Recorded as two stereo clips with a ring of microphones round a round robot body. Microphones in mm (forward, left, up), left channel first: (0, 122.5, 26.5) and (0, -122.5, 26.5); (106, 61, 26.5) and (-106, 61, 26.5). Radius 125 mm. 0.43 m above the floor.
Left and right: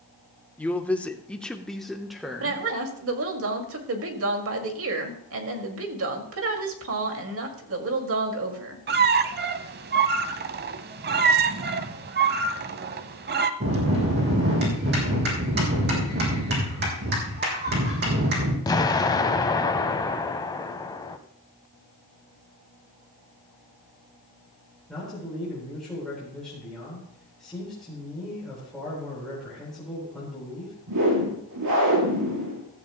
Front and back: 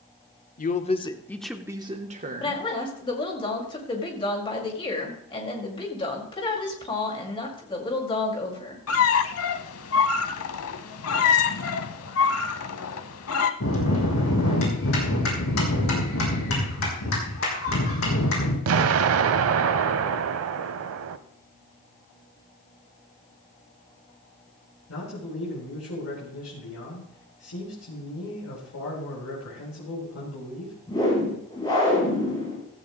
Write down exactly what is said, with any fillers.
You will visit each of these in But turn. at last the little dog took the big dog by the ear, and then the big dog put out his paw and knocked the little dog over. Not to believe in mutual recognition beyond seems to me a far more reprehensible unbelief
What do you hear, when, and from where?
0.6 s a man speaking: 10° left, 1.1 m; by 2.6 s straight behind, 1.2 m
2.4 s a woman speaking: 65° right, 2 m
8.9 s a squeak: 40° right, 0.7 m
13.6 s a bell: 40° right, 3.5 m
18.7 s an explosion: 165° left, 0.7 m
24.9 s a man speaking: straight ahead, 4.5 m
30.9 s a whoosh: 70° right, 4.5 m